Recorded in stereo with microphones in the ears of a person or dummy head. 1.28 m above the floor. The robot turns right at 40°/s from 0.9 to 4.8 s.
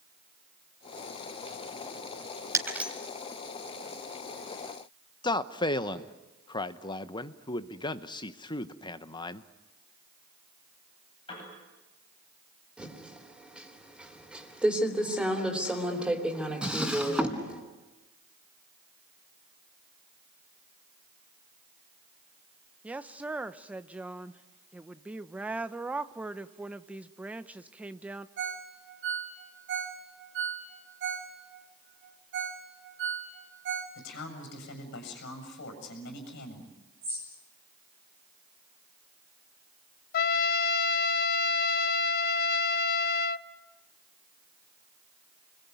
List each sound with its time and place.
2.5 s breaking glass: 15° right (ahead or behind), 3.5 m; by 2.9 s centre (ahead or behind), 3.5 m
5.2 s a man speaking: 25° left (ahead or behind), 0.9 m
11.3 s a piano: 30° left (ahead or behind), 10 m
12.8 s typing on a keyboard: 5° right (ahead or behind), 3.5 m
16.6 s a drawer: 5° right (ahead or behind), 3 m
22.8 s a woman speaking: 5° right (ahead or behind), 0.9 m
28.4 s a ringtone: 70° right (ahead or behind), 4.5 m
34.0 s a man speaking: 70° left (ahead or behind), 7 m
37.0 s a bird: 35° right (ahead or behind), 9 m
40.1 s a trumpet: 60° left (ahead or behind), 0.5 m